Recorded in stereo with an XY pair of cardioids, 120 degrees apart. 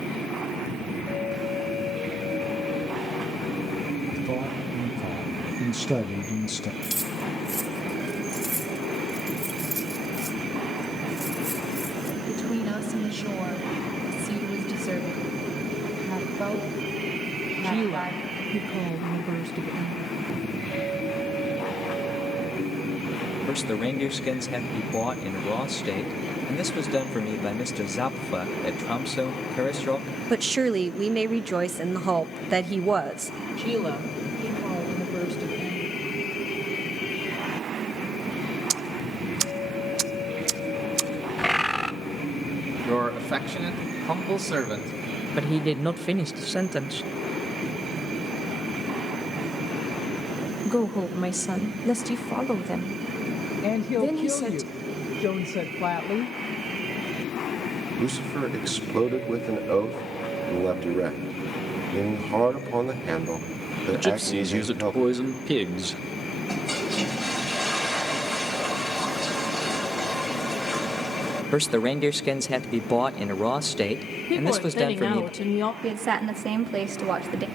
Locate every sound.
4.1 s a man speaking: 65° right, 1.7 m; by 6.7 s 60° left, 0.8 m
6.8 s keys jangling: 5° right, 2.5 m
12.3 s a woman speaking: 25° right, 3 m
17.6 s a woman speaking: 50° right, 0.7 m
23.5 s a man speaking: 25° left, 1.3 m
30.3 s a woman speaking: 30° right, 0.8 m
33.6 s a woman speaking: 5° left, 2.5 m
38.7 s ticking: 60° right, 0.5 m
41.4 s a bird: 5° right, 0.8 m
42.9 s a man speaking: 35° right, 1.9 m
45.4 s a woman speaking: 15° right, 0.5 m
50.6 s a woman speaking: straight ahead, 1.3 m
53.6 s a woman speaking: 55° left, 0.7 m
58.0 s a man speaking: 30° right, 1.7 m
63.9 s a man speaking: 15° right, 0.8 m
66.5 s a toilet flushing: straight ahead, 2.5 m
71.5 s a man speaking: 5° left, 0.8 m
74.3 s a woman speaking: 60° left, 0.9 m
75.8 s a woman speaking: 50° right, 1.6 m